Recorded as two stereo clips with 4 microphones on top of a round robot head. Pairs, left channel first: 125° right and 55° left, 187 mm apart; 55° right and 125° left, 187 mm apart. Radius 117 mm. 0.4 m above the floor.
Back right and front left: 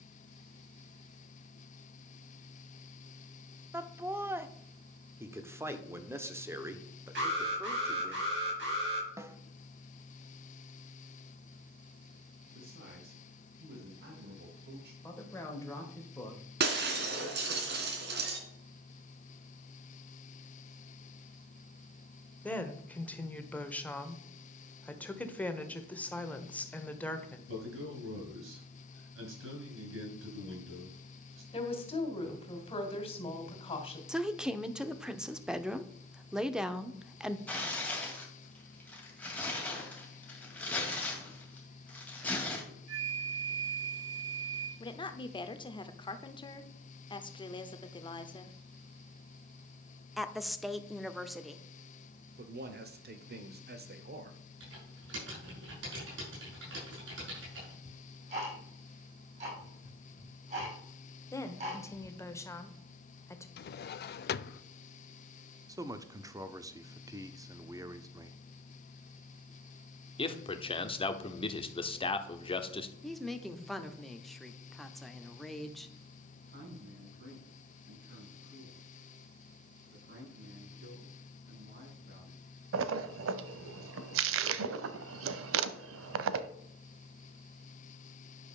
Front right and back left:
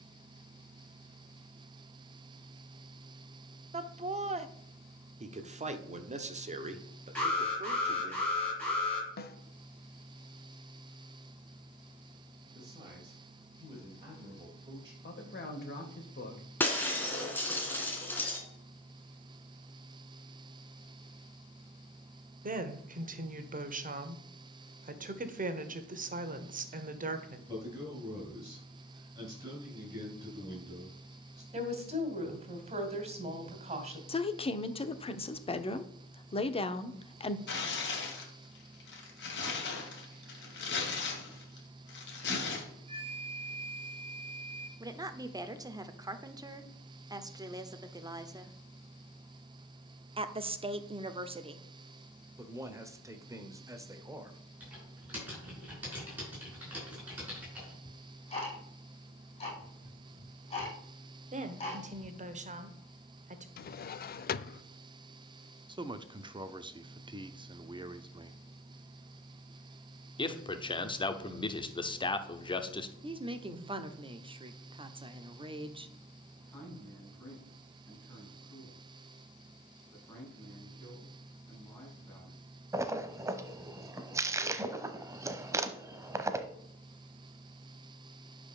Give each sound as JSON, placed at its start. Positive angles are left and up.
{"t": 3.7, "sound": "laughter", "azimuth_deg": 125, "distance_m": 0.9}
{"t": 5.2, "sound": "a man speaking", "azimuth_deg": 125, "distance_m": 1.2}
{"t": 7.2, "sound": "an alarm", "azimuth_deg": 25, "distance_m": 6.5}
{"t": 9.2, "sound": "a snare drum", "azimuth_deg": -20, "distance_m": 0.7}
{"t": 12.5, "sound": "a man speaking", "azimuth_deg": 60, "distance_m": 2.5}
{"t": 15.0, "sound": "a man speaking", "azimuth_deg": -50, "distance_m": 2.5}
{"t": 16.6, "sound": "breaking glass", "azimuth_deg": 25, "distance_m": 2.5}
{"t": 22.4, "sound": "a woman speaking", "azimuth_deg": 155, "distance_m": 1.3}
{"t": 27.5, "sound": "a man speaking", "azimuth_deg": 50, "distance_m": 6.0}
{"t": 31.5, "sound": "a woman speaking", "azimuth_deg": 175, "distance_m": 2.5}
{"t": 34.1, "sound": "a woman speaking", "azimuth_deg": -25, "distance_m": 0.9}
{"t": 37.5, "sound": "tearing paper", "azimuth_deg": -40, "distance_m": 2.5}
{"t": 42.9, "sound": "a flute", "azimuth_deg": 60, "distance_m": 0.7}
{"t": 44.8, "sound": "a woman speaking", "azimuth_deg": -175, "distance_m": 1.0}
{"t": 50.2, "sound": "a woman speaking", "azimuth_deg": 145, "distance_m": 0.9}
{"t": 52.4, "sound": "a man speaking", "azimuth_deg": 50, "distance_m": 1.4}
{"t": 54.6, "sound": "typing on a keyboard", "azimuth_deg": 40, "distance_m": 6.0}
{"t": 57.9, "sound": "ticking", "azimuth_deg": 5, "distance_m": 5.0}
{"t": 61.3, "sound": "a woman speaking", "azimuth_deg": 165, "distance_m": 1.4}
{"t": 63.6, "sound": "a drawer", "azimuth_deg": -95, "distance_m": 0.6}
{"t": 65.7, "sound": "a man speaking", "azimuth_deg": 105, "distance_m": 0.8}
{"t": 70.2, "sound": "a man speaking", "azimuth_deg": -95, "distance_m": 1.1}
{"t": 73.0, "sound": "a woman speaking", "azimuth_deg": 150, "distance_m": 1.1}
{"t": 76.3, "sound": "a man speaking", "azimuth_deg": 25, "distance_m": 6.0}
{"t": 82.7, "sound": "a splash", "azimuth_deg": 45, "distance_m": 0.6}